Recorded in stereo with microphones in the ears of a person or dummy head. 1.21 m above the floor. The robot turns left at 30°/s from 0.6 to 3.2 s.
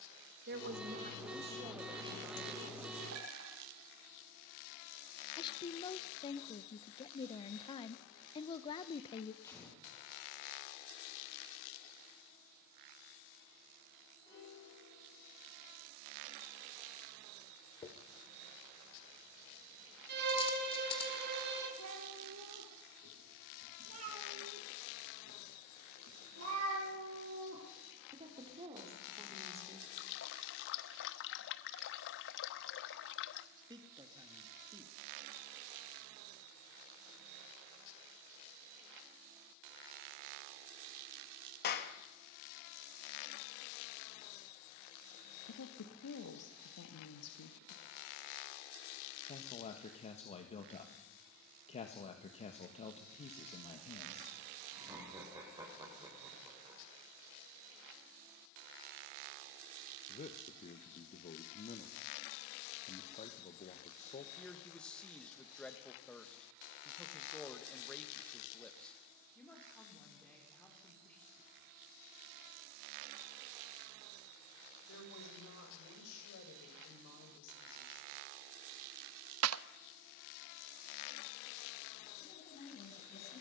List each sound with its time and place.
0.5 s a woman speaking: 115° right, 2 m; by 3.0 s 170° left, 2 m
3.1 s a clink: 85° right, 5.5 m; by 3.6 s 80° right, 5.5 m
5.4 s a woman speaking: 30° left (ahead or behind), 0.6 m
9.4 s a gunshot: 20° left (ahead or behind), 6 m
14.2 s a piano: 35° left (ahead or behind), 9.5 m
17.8 s a dropped coin: 20° left (ahead or behind), 1.9 m
20.1 s a violin: 50° right (ahead or behind), 4 m
21.8 s a cat meowing: 75° right (ahead or behind), 6 m
28.1 s a woman speaking: 35° right (ahead or behind), 3.5 m
30.0 s a running tap: 60° left (ahead or behind), 0.9 m
33.6 s a man speaking: 15° right (ahead or behind), 1.9 m
41.6 s a clap: 45° left (ahead or behind), 1.7 m
45.5 s a woman speaking: 80° left, 1.8 m
49.3 s a man speaking: 25° left (ahead or behind), 1.5 m
54.7 s laughter: 25° right (ahead or behind), 5.5 m
60.1 s a man speaking: 30° left (ahead or behind), 1.3 m
64.4 s a man speaking: centre (ahead or behind), 1.6 m
69.3 s a woman speaking: centre (ahead or behind), 3.5 m
74.9 s a woman speaking: 75° left (ahead or behind), 6 m
79.4 s a clap: 75° right (ahead or behind), 0.6 m
82.2 s a woman speaking: 40° left (ahead or behind), 9.5 m